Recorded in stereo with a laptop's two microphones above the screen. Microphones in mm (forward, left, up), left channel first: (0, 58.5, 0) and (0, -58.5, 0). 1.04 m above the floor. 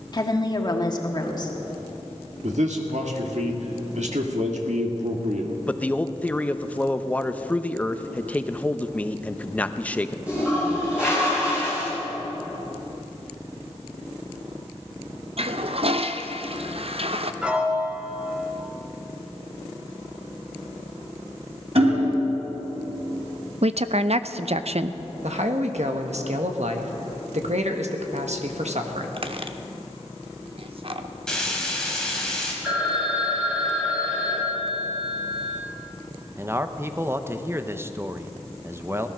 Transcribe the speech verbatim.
Heavenly aromas arose. With this apostrophe, Mister Fletch be appropriate. But the old theory of the flow of water through the earth had taken hold of me and could not be shaken. We took our next objection. The higher we go in the scale of life, the greater is the capacity for suffering. And our people ought to hear this story as well.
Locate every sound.
0.1 s a woman speaking: 35° left (ahead or behind), 1.8 m
2.4 s a man speaking: 80° right, 1.8 m
5.7 s a man speaking: 10° left (ahead or behind), 0.8 m
10.3 s a toilet flushing: 10° right (ahead or behind), 6.5 m
15.4 s a toilet flushing: 55° right (ahead or behind), 0.6 m
17.4 s a piano: 10° right (ahead or behind), 3 m
21.8 s hammering: 60° right (ahead or behind), 3 m
23.6 s a woman speaking: 60° right (ahead or behind), 0.5 m
25.2 s a man speaking: 70° right (ahead or behind), 1.4 m
29.2 s a squeak: 50° right (ahead or behind), 0.8 m
31.3 s frying: 5° left (ahead or behind), 1.9 m
32.6 s a phone ringing: 5° right (ahead or behind), 3.5 m
36.4 s a man speaking: 20° right (ahead or behind), 0.9 m